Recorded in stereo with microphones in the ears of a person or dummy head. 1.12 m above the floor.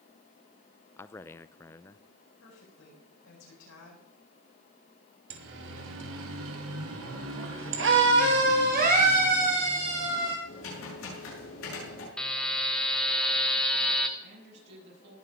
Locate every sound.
1.0 s a man speaking: 15° left (ahead or behind), 0.6 m
2.4 s a woman speaking: 75° left (ahead or behind), 9 m
5.3 s a siren: 60° right (ahead or behind), 3 m; by 10.3 s 30° right (ahead or behind), 4 m
10.4 s typing on a keyboard: 65° left (ahead or behind), 8 m
12.2 s a buzzer: centre (ahead or behind), 1.2 m
14.2 s a woman speaking: 65° right (ahead or behind), 8 m